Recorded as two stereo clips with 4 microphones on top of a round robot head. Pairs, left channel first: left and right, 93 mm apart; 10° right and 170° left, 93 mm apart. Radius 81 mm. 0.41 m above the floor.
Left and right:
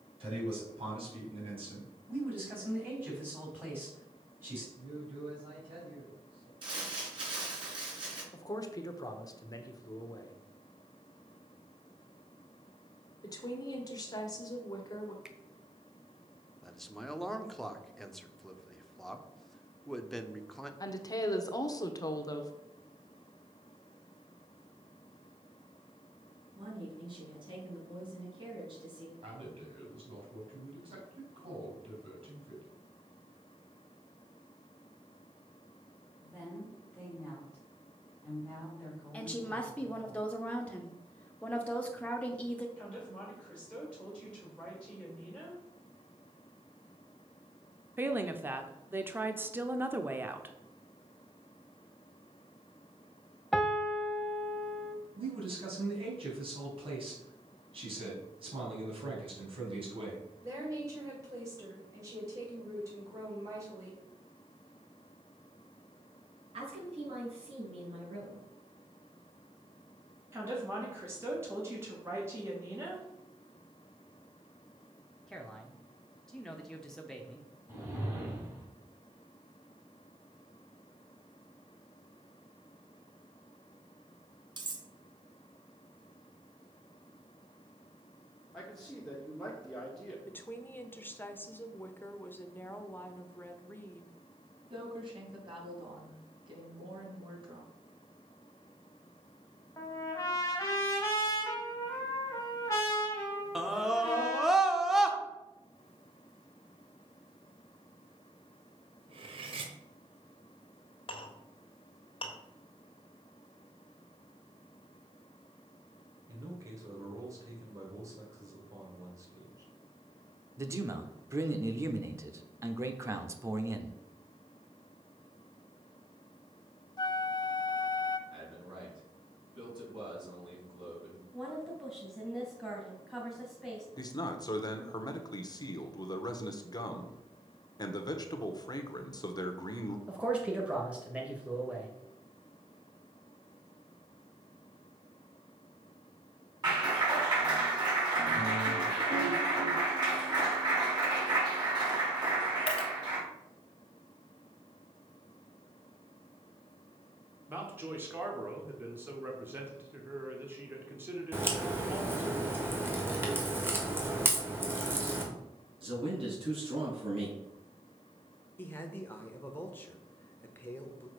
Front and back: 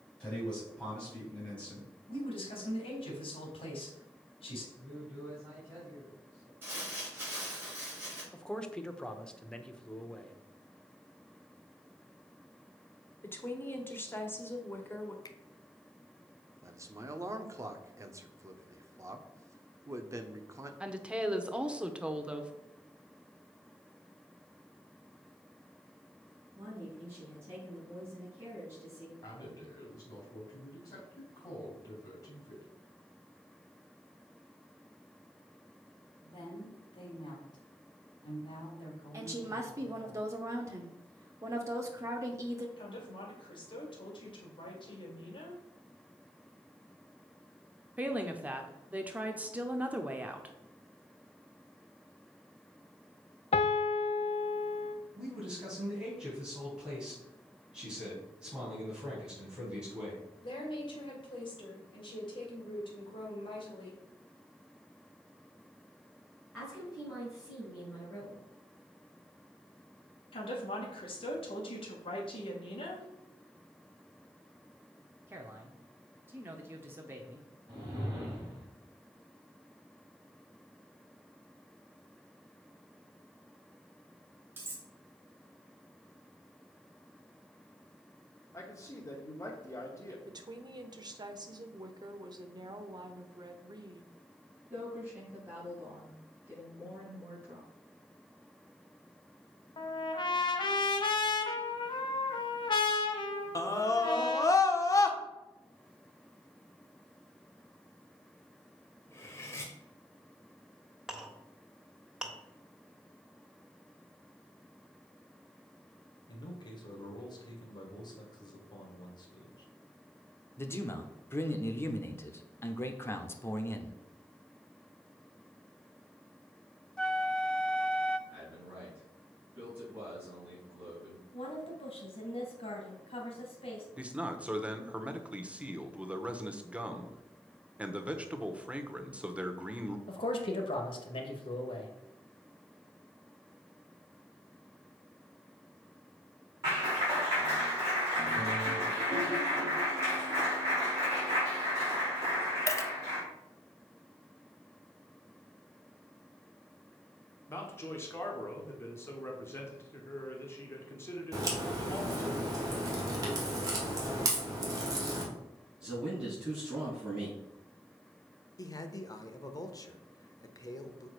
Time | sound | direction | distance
0.2 | a man speaking | 90° right | 4.5 m
2.1 | a man speaking | 20° right | 3 m
4.8 | a man speaking | 110° right | 3.5 m
6.6 | crumpling | 120° right | 4.5 m
8.3 | a man speaking | 70° left | 1.0 m
13.2 | a woman speaking | 50° left | 1.4 m
15.2 | a finger snap | 10° right | 0.7 m
16.6 | a man speaking | 175° left | 0.9 m
20.8 | a woman speaking | 100° left | 1.0 m
26.6 | a woman speaking | 125° right | 4 m
29.2 | a man speaking | 70° right | 3.5 m
36.2 | a woman speaking | 10° right | 2 m
39.1 | a woman speaking | 155° left | 1.0 m
42.8 | a woman speaking | 5° right | 2.5 m
48.0 | a woman speaking | 135° right | 0.9 m
53.5 | a piano | straight ahead | 0.5 m
55.1 | a man speaking | 110° right | 3.5 m
60.4 | a woman speaking | 35° right | 3 m
66.5 | a woman speaking | 100° right | 3.5 m
70.3 | a woman speaking | 25° right | 2.5 m
75.3 | a man speaking | 165° left | 1.1 m
77.7 | a whoosh | 145° right | 4 m
84.6 | cutlery clinking | 125° right | 1.3 m
88.5 | a man speaking | 10° left | 1.6 m
90.3 | a woman speaking | 150° left | 1.1 m
94.7 | a woman speaking | 120° right | 3.5 m
99.8 | a trumpet | 25° left | 1.1 m
103.5 | a scream | 5° right | 1.2 m
109.1 | cutlery clinking | 75° right | 1.1 m
111.1 | a clink | 85° left | 1.5 m
116.3 | a man speaking | 40° right | 2 m
120.6 | a man speaking | 55° right | 0.9 m
127.0 | a flute | 70° left | 0.6 m
128.3 | a man speaking | 120° right | 3.5 m
131.3 | a woman speaking | 5° right | 2.5 m
134.0 | a man speaking | 100° left | 1.1 m
140.1 | a man speaking | 15° right | 1.6 m
146.6 | a clap | 130° right | 4 m
152.7 | a dropped coin | 50° left | 0.9 m
157.5 | a man speaking | 45° right | 1.5 m
161.3 | a crack | 150° right | 1.9 m
165.8 | a man speaking | 105° right | 4.5 m
168.6 | a man speaking | 25° left | 1.1 m